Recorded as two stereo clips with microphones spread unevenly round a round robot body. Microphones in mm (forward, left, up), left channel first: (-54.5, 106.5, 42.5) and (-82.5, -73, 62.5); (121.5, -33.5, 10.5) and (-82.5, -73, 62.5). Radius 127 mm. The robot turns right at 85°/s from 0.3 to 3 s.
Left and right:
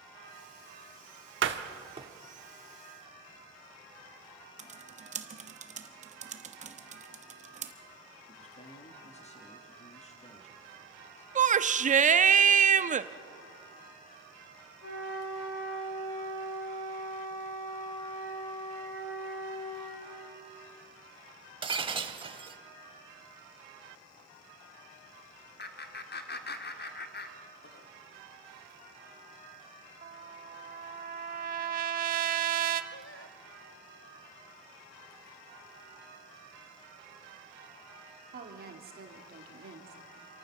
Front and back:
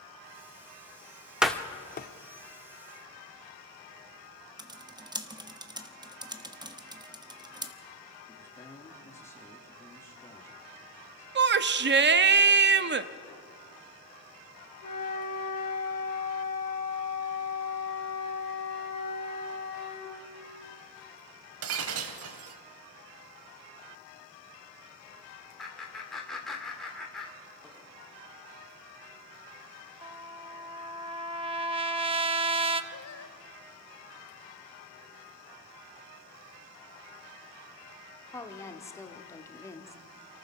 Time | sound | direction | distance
1.4 | a door slam | 80° right | 1.1 m
4.6 | typing on a keyboard | 90° right | 1.3 m
8.3 | a man speaking | 65° left | 1.6 m
11.3 | a shout | 140° right | 0.9 m
14.8 | a flute | 65° left | 5 m
21.6 | breaking glass | 160° right | 1.1 m
25.6 | laughter | 95° left | 1.7 m
30.0 | a trumpet | 120° right | 0.7 m
32.9 | singing | 45° left | 0.7 m
38.3 | a woman speaking | 55° right | 1.8 m